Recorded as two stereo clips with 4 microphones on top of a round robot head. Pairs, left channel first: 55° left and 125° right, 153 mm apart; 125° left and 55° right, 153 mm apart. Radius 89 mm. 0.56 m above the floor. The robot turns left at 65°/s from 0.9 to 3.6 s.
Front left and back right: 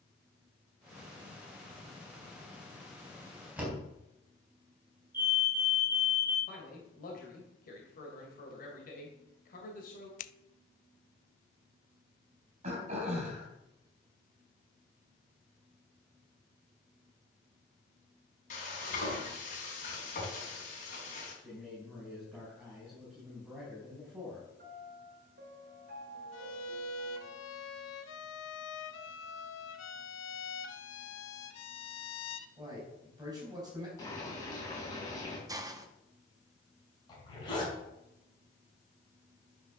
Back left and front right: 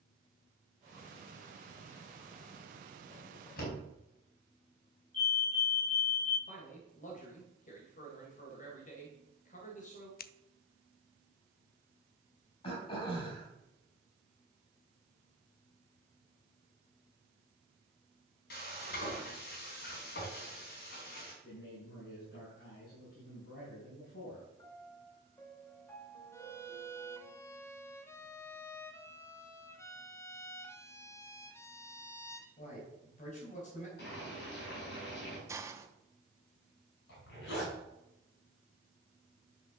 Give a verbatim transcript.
Finally, luxury, carried further and further every day, covered the soil. It made Maria's dark eyes look even brighter than before. Why, Bertram, what's the matter?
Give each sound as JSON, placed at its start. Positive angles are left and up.
{"t": 3.6, "sound": "a door slam", "azimuth_deg": 155, "distance_m": 4.0}
{"t": 5.1, "sound": "a fire alarm", "azimuth_deg": 155, "distance_m": 5.5}
{"t": 6.5, "sound": "a man speaking", "azimuth_deg": 85, "distance_m": 3.0}
{"t": 10.2, "sound": "scissors", "azimuth_deg": 95, "distance_m": 0.5}
{"t": 12.6, "sound": "throat clearing", "azimuth_deg": 180, "distance_m": 3.5}
{"t": 18.5, "sound": "frying", "azimuth_deg": 100, "distance_m": 3.5}
{"t": 21.4, "sound": "a man speaking", "azimuth_deg": 145, "distance_m": 5.0}
{"t": 24.6, "sound": "a piano", "azimuth_deg": -160, "distance_m": 2.5}
{"t": 26.3, "sound": "a violin", "azimuth_deg": 50, "distance_m": 0.7}
{"t": 32.6, "sound": "a man speaking", "azimuth_deg": 170, "distance_m": 5.5}
{"t": 34.0, "sound": "boiling", "azimuth_deg": 125, "distance_m": 4.5}
{"t": 35.5, "sound": "a hiss", "azimuth_deg": -100, "distance_m": 1.2}
{"t": 37.1, "sound": "a zipper", "azimuth_deg": 120, "distance_m": 4.0}